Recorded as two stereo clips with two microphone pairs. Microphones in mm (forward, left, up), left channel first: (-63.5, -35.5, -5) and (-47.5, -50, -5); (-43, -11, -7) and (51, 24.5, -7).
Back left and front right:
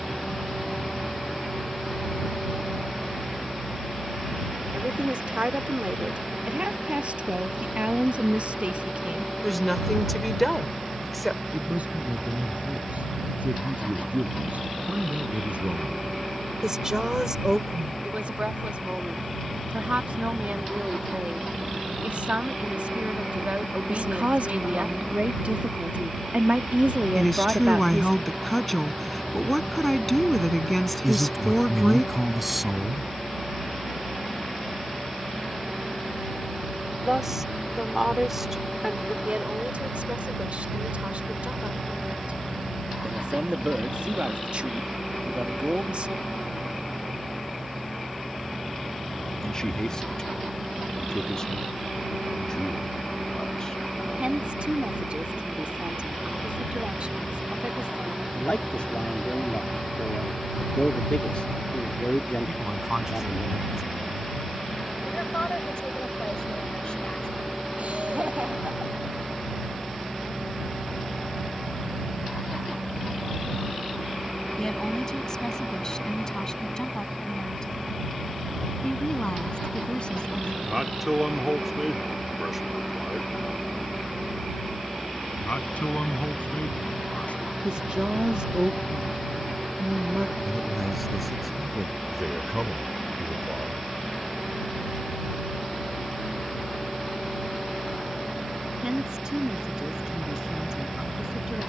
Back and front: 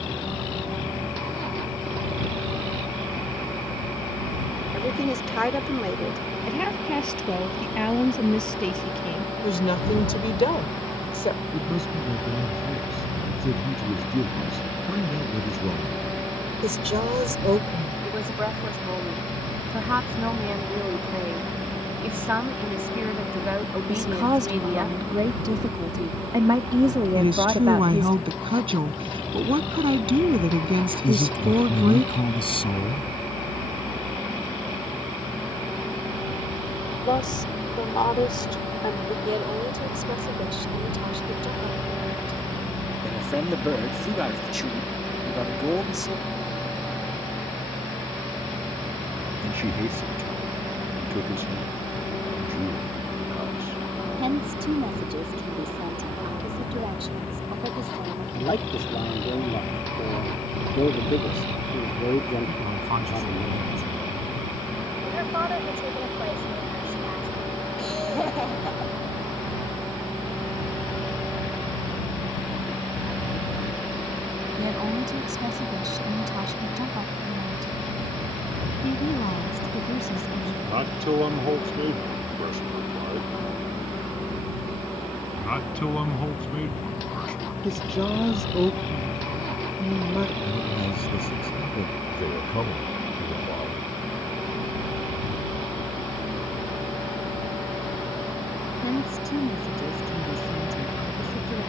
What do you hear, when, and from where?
4.7 s a woman speaking: 75° right
6.5 s a woman speaking: 75° right
9.4 s a woman speaking: 130° right
11.5 s a man speaking: 65° right
16.6 s a woman speaking: 25° left
18.0 s a woman speaking: 45° right
23.9 s a woman speaking: 25° right
27.1 s a woman speaking: 55° left
31.0 s a man speaking: 125° right
37.0 s a woman speaking: 115° right
39.2 s a woman speaking: 10° right
43.0 s a man speaking: 65° right
49.4 s a man speaking: 85° left
54.2 s a woman speaking: 5° right
58.3 s a man speaking: 175° left
62.5 s a man speaking: 25° left
65.0 s a woman speaking: 90° left
67.8 s laughter: 75° right
74.6 s a woman speaking: 75° left
78.8 s a woman speaking: 175° right
80.6 s a man speaking: 35° left
85.4 s a man speaking: 120° left
87.6 s a woman speaking: 75° right
90.4 s a man speaking: 130° right
92.1 s a man speaking: 120° right
98.8 s a woman speaking: 100° right